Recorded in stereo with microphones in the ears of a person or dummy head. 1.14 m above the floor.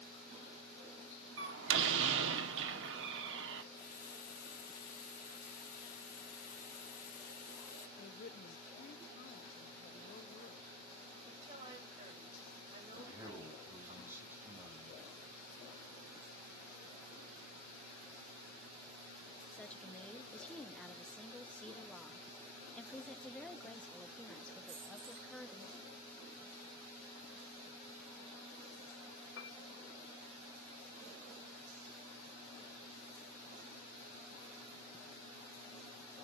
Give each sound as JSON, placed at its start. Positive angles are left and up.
{"t": 1.4, "sound": "a door slam", "side_deg": -80, "distance_m": 1.9}
{"t": 3.7, "sound": "a running tap", "side_deg": 50, "distance_m": 1.7}
{"t": 8.0, "sound": "a woman speaking", "side_deg": 50, "distance_m": 0.9}
{"t": 11.3, "sound": "a woman speaking", "side_deg": -35, "distance_m": 7.5}
{"t": 12.9, "sound": "a man speaking", "side_deg": -15, "distance_m": 6.5}
{"t": 19.5, "sound": "a woman speaking", "side_deg": 5, "distance_m": 1.5}
{"t": 24.7, "sound": "a dropped coin", "side_deg": -80, "distance_m": 5.0}
{"t": 29.4, "sound": "a piano", "side_deg": 65, "distance_m": 0.7}